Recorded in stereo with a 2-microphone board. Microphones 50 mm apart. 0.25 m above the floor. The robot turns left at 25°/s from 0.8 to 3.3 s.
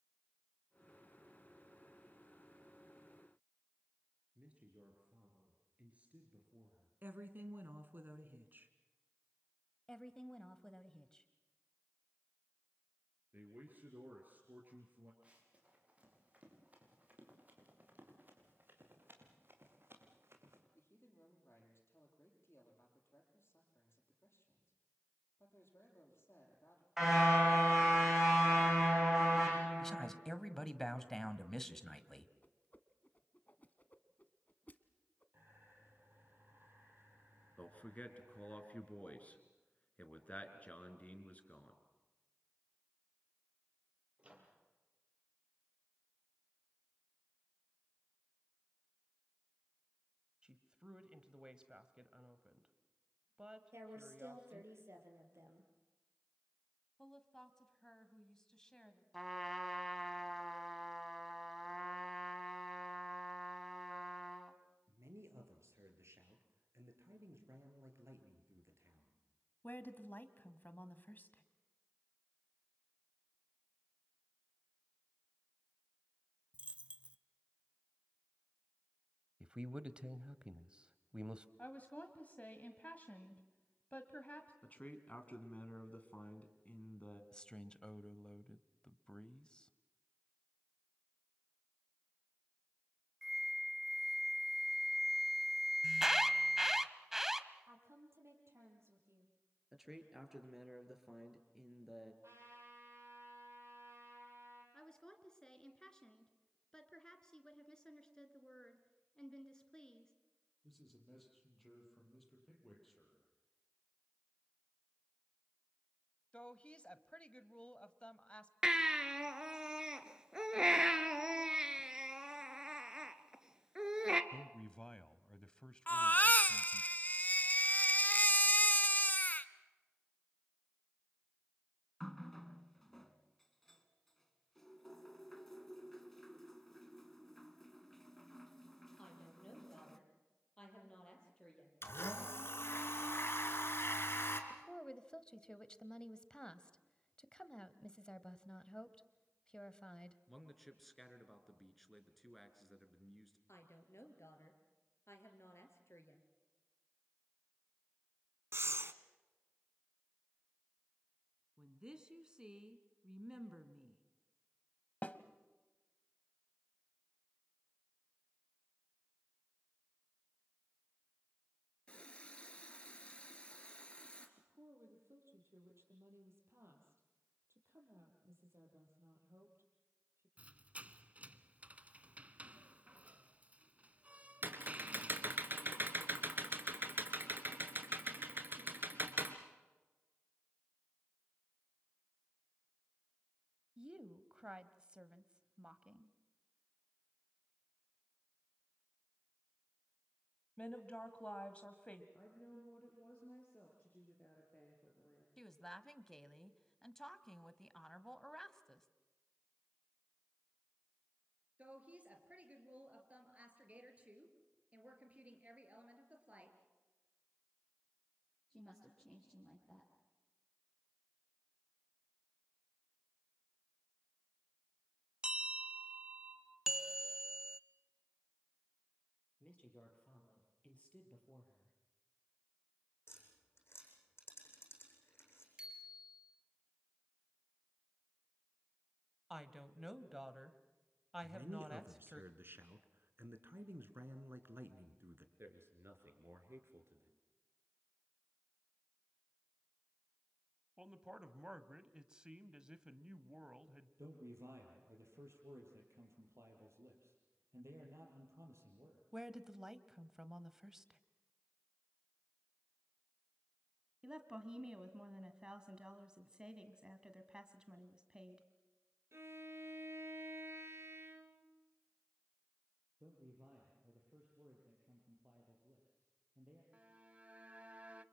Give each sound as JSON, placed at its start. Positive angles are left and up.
{"t": 4.3, "sound": "a woman speaking", "side_deg": -30, "distance_m": 4.0}
{"t": 7.0, "sound": "a woman speaking", "side_deg": -45, "distance_m": 2.5}
{"t": 9.9, "sound": "a woman speaking", "side_deg": 15, "distance_m": 1.2}
{"t": 13.3, "sound": "a man speaking", "side_deg": -40, "distance_m": 4.0}
{"t": 15.2, "sound": "running footsteps", "side_deg": -25, "distance_m": 9.0}
{"t": 20.7, "sound": "a man speaking", "side_deg": 60, "distance_m": 8.0}
{"t": 27.0, "sound": "a car horn", "side_deg": -5, "distance_m": 9.0}
{"t": 29.8, "sound": "a man speaking", "side_deg": 10, "distance_m": 1.6}
{"t": 32.4, "sound": "a whoosh", "side_deg": 35, "distance_m": 1.2}
{"t": 35.3, "sound": "a bird", "side_deg": -55, "distance_m": 9.0}
{"t": 37.6, "sound": "a man speaking", "side_deg": 30, "distance_m": 3.5}
{"t": 44.2, "sound": "a microwave", "side_deg": -25, "distance_m": 5.5}
{"t": 50.4, "sound": "a woman speaking", "side_deg": -20, "distance_m": 1.4}
{"t": 53.7, "sound": "a woman speaking", "side_deg": -70, "distance_m": 5.5}
{"t": 57.0, "sound": "a woman speaking", "side_deg": 15, "distance_m": 1.9}
{"t": 59.1, "sound": "a trumpet", "side_deg": 5, "distance_m": 1.9}
{"t": 64.9, "sound": "a man speaking", "side_deg": -75, "distance_m": 5.0}
{"t": 69.6, "sound": "a woman speaking", "side_deg": 40, "distance_m": 1.8}
{"t": 76.5, "sound": "a dropped coin", "side_deg": -25, "distance_m": 0.6}
{"t": 79.4, "sound": "a man speaking", "side_deg": -25, "distance_m": 1.0}
{"t": 81.6, "sound": "a woman speaking", "side_deg": 35, "distance_m": 1.7}
{"t": 84.6, "sound": "a man speaking", "side_deg": 30, "distance_m": 3.0}
{"t": 87.3, "sound": "a man speaking", "side_deg": 20, "distance_m": 0.9}
{"t": 93.2, "sound": "a flute", "side_deg": -5, "distance_m": 0.6}
{"t": 95.8, "sound": "an alarm", "side_deg": -10, "distance_m": 1.1}
{"t": 97.7, "sound": "a woman speaking", "side_deg": -70, "distance_m": 7.0}
{"t": 99.7, "sound": "a man speaking", "side_deg": -5, "distance_m": 3.5}
{"t": 102.2, "sound": "a trumpet", "side_deg": -75, "distance_m": 9.5}
{"t": 104.7, "sound": "a woman speaking", "side_deg": 15, "distance_m": 3.0}
{"t": 110.6, "sound": "a man speaking", "side_deg": 5, "distance_m": 7.5}
{"t": 116.3, "sound": "a woman speaking", "side_deg": 25, "distance_m": 1.1}
{"t": 118.6, "sound": "a baby crying", "side_deg": -15, "distance_m": 1.2}
{"t": 124.3, "sound": "a man speaking", "side_deg": 20, "distance_m": 1.1}
{"t": 125.9, "sound": "a baby crying", "side_deg": 40, "distance_m": 0.9}
{"t": 132.0, "sound": "a running tap", "side_deg": 5, "distance_m": 1.8}
{"t": 139.0, "sound": "a woman speaking", "side_deg": 20, "distance_m": 8.0}
{"t": 141.8, "sound": "a blender", "side_deg": 60, "distance_m": 3.0}
{"t": 144.5, "sound": "a woman speaking", "side_deg": 20, "distance_m": 1.2}
{"t": 150.3, "sound": "a man speaking", "side_deg": 5, "distance_m": 3.0}
{"t": 153.5, "sound": "a woman speaking", "side_deg": 70, "distance_m": 4.5}
{"t": 158.5, "sound": "breathing", "side_deg": -65, "distance_m": 1.1}
{"t": 161.6, "sound": "a woman speaking", "side_deg": -15, "distance_m": 2.0}
{"t": 165.0, "sound": "a snare drum", "side_deg": 35, "distance_m": 1.2}
{"t": 171.9, "sound": "a running tap", "side_deg": 25, "distance_m": 3.0}
{"t": 174.4, "sound": "a woman speaking", "side_deg": -65, "distance_m": 6.5}
{"t": 180.4, "sound": "a squeak", "side_deg": -30, "distance_m": 0.8}
{"t": 184.4, "sound": "typing on a keyboard", "side_deg": -45, "distance_m": 1.9}
{"t": 193.8, "sound": "a woman speaking", "side_deg": -20, "distance_m": 1.1}
{"t": 200.6, "sound": "a woman speaking", "side_deg": 25, "distance_m": 1.7}
{"t": 202.1, "sound": "a woman speaking", "side_deg": 30, "distance_m": 5.0}
{"t": 205.4, "sound": "a woman speaking", "side_deg": 10, "distance_m": 1.2}
{"t": 211.6, "sound": "a woman speaking", "side_deg": -30, "distance_m": 4.5}
{"t": 218.5, "sound": "a woman speaking", "side_deg": -5, "distance_m": 4.5}
{"t": 225.2, "sound": "a bell", "side_deg": -20, "distance_m": 3.5}
{"t": 226.7, "sound": "a bell", "side_deg": -10, "distance_m": 0.6}
{"t": 229.4, "sound": "a woman speaking", "side_deg": 25, "distance_m": 5.5}
{"t": 233.1, "sound": "tapping", "side_deg": 60, "distance_m": 8.0}
{"t": 235.6, "sound": "a bicycle bell", "side_deg": -20, "distance_m": 4.0}
{"t": 239.3, "sound": "a woman speaking", "side_deg": -10, "distance_m": 1.5}
{"t": 241.2, "sound": "a man speaking", "side_deg": -55, "distance_m": 2.5}
{"t": 245.4, "sound": "a man speaking", "side_deg": -60, "distance_m": 4.0}
{"t": 250.8, "sound": "a man speaking", "side_deg": -20, "distance_m": 1.3}
{"t": 254.0, "sound": "a man speaking", "side_deg": -80, "distance_m": 7.0}
{"t": 259.1, "sound": "a woman speaking", "side_deg": -10, "distance_m": 1.2}
{"t": 264.0, "sound": "a woman speaking", "side_deg": -20, "distance_m": 1.6}
{"t": 269.1, "sound": "a violin", "side_deg": -70, "distance_m": 2.5}
{"t": 273.0, "sound": "a man speaking", "side_deg": -30, "distance_m": 5.5}
{"t": 276.7, "sound": "a violin", "side_deg": -30, "distance_m": 0.8}